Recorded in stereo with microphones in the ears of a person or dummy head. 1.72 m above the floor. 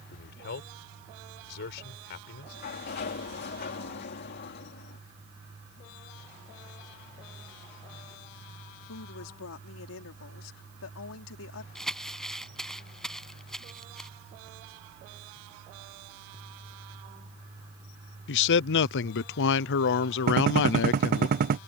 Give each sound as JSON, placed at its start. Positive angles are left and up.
{"t": 0.1, "sound": "a man speaking", "side_deg": 65}
{"t": 2.5, "sound": "a sliding door", "side_deg": 50}
{"t": 8.9, "sound": "a woman speaking", "side_deg": 85}
{"t": 11.8, "sound": "crumpling", "side_deg": 5}
{"t": 18.3, "sound": "a man speaking", "side_deg": 65}
{"t": 20.3, "sound": "a gunshot", "side_deg": -50}